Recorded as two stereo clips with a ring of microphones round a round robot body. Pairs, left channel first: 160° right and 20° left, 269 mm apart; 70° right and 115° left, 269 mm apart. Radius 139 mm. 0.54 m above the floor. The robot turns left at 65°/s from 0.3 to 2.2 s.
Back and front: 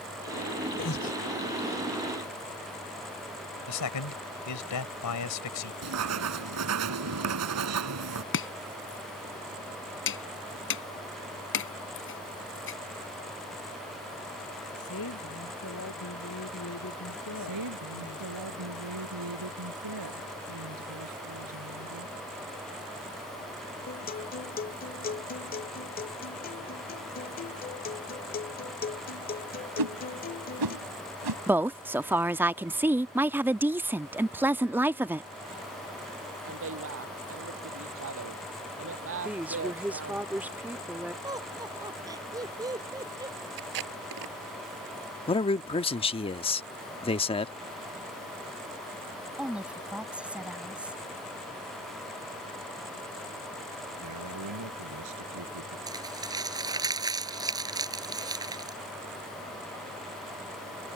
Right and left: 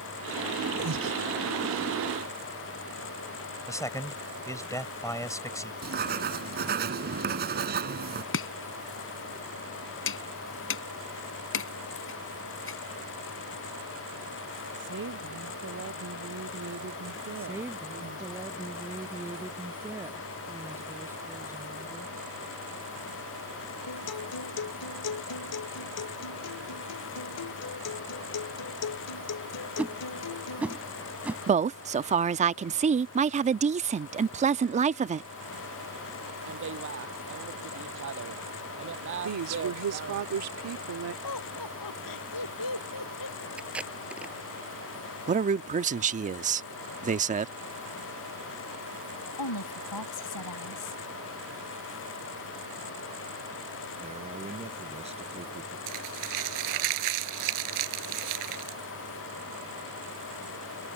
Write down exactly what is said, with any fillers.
The second is death by asphyxia. Both, so far as I can see, might have a decent and pleasant life of it. And they laughed and looked at each other. And at last these were his father's people. Like... What a rude person she is, they said. Only for folks, said Alice.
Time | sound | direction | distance
0.8 | breathing | 160° left | ?
3.7 | a man speaking | 145° right | ?
5.8 | writing | 55° left | ?
8.3 | chopping | 110° right | ?
14.8 | a woman speaking | 160° left | ?
17.4 | a woman speaking | 30° left | ?
23.9 | a guitar | 100° right | ?
29.8 | a whoosh | 25° left | ?
31.5 | a woman speaking | 95° left | ?
36.4 | a woman speaking | 65° left | ?
39.2 | a woman speaking | 105° left | ?
41.2 | laughter | 55° right | ?
43.6 | tape being pulled | 25° left | ?
45.3 | a man speaking | 150° left | ?
49.4 | a woman speaking | 65° right | ?
54.0 | a man speaking | 45° left | ?
55.9 | crumpling | 100° left | ?